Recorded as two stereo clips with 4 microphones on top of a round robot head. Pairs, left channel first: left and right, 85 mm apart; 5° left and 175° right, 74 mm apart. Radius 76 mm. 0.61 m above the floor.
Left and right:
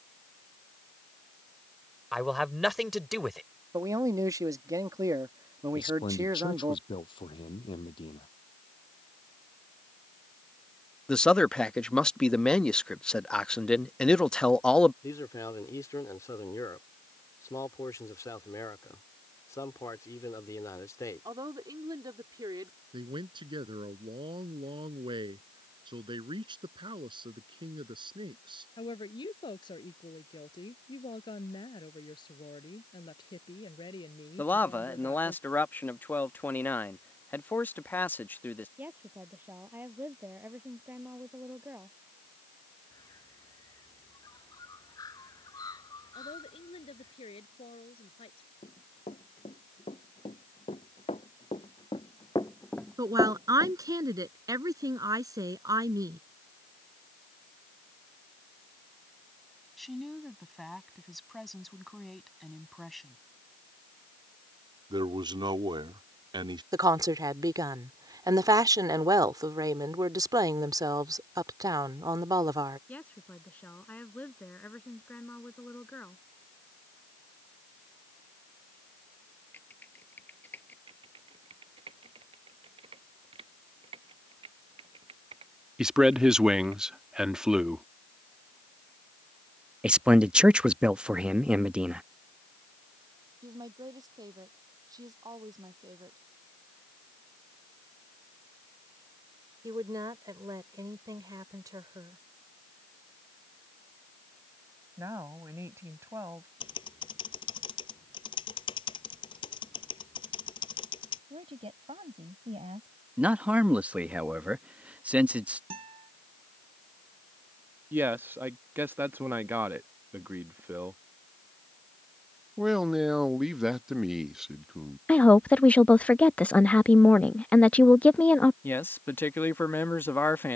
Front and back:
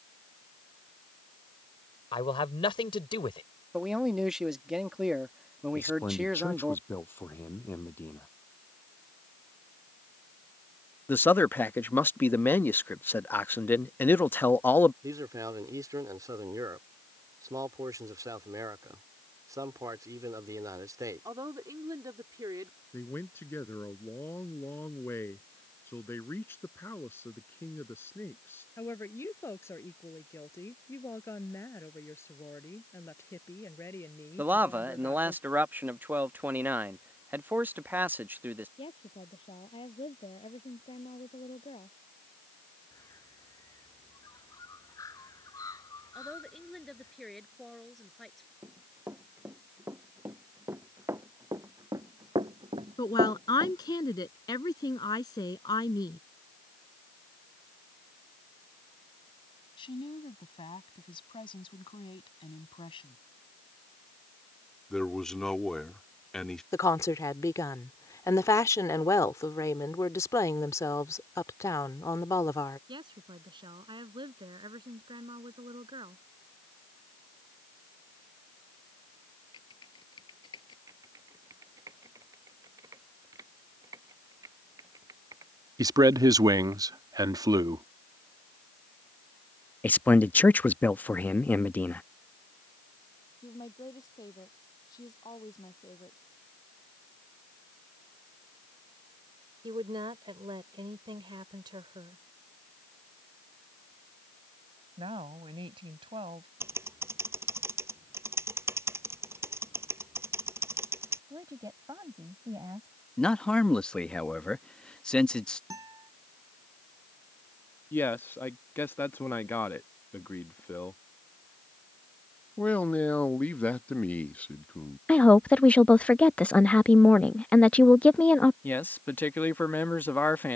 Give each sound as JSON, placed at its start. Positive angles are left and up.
{"t": 2.1, "sound": "a man speaking", "azimuth_deg": 0}
{"t": 3.7, "sound": "a man speaking", "azimuth_deg": -95}
{"t": 5.8, "sound": "a man speaking", "azimuth_deg": 65}
{"t": 11.1, "sound": "a man speaking", "azimuth_deg": 20}
{"t": 15.0, "sound": "a man speaking", "azimuth_deg": 145}
{"t": 21.2, "sound": "a woman speaking", "azimuth_deg": -130}
{"t": 22.9, "sound": "a man speaking", "azimuth_deg": -65}
{"t": 28.8, "sound": "a woman speaking", "azimuth_deg": 60}
{"t": 34.4, "sound": "a man speaking", "azimuth_deg": 140}
{"t": 38.8, "sound": "a woman speaking", "azimuth_deg": -20}
{"t": 42.9, "sound": "a bird", "azimuth_deg": 45}
{"t": 46.1, "sound": "a woman speaking", "azimuth_deg": 90}
{"t": 48.6, "sound": "running footsteps", "azimuth_deg": 120}
{"t": 53.0, "sound": "a woman speaking", "azimuth_deg": -45}
{"t": 59.8, "sound": "a woman speaking", "azimuth_deg": 0}
{"t": 64.9, "sound": "a man speaking", "azimuth_deg": -80}
{"t": 66.7, "sound": "a woman speaking", "azimuth_deg": -50}
{"t": 72.9, "sound": "a woman speaking", "azimuth_deg": 165}
{"t": 79.5, "sound": "typing on a keyboard", "azimuth_deg": 20}
{"t": 80.9, "sound": "typing on a keyboard", "azimuth_deg": -120}
{"t": 85.8, "sound": "a man speaking", "azimuth_deg": -170}
{"t": 89.8, "sound": "a man speaking", "azimuth_deg": -25}
{"t": 93.4, "sound": "a woman speaking", "azimuth_deg": -45}
{"t": 99.6, "sound": "a woman speaking", "azimuth_deg": -145}
{"t": 105.0, "sound": "a woman speaking", "azimuth_deg": -155}
{"t": 106.6, "sound": "typing on a keyboard", "azimuth_deg": 130}
{"t": 111.3, "sound": "a woman speaking", "azimuth_deg": -120}
{"t": 113.2, "sound": "a man speaking", "azimuth_deg": -50}
{"t": 115.7, "sound": "a guitar", "azimuth_deg": -120}
{"t": 117.9, "sound": "a man speaking", "azimuth_deg": -40}
{"t": 122.6, "sound": "a man speaking", "azimuth_deg": -15}
{"t": 125.1, "sound": "a woman speaking", "azimuth_deg": 45}
{"t": 128.6, "sound": "a man speaking", "azimuth_deg": 45}